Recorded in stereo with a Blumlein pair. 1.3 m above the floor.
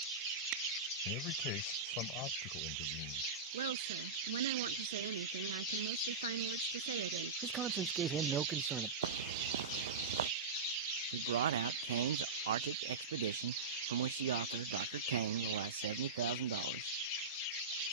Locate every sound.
1.1 s a man speaking: 40° left
3.5 s a woman speaking: 65° right
7.4 s a man speaking: 25° right
9.0 s footsteps: 60° right
11.1 s a man speaking: 60° right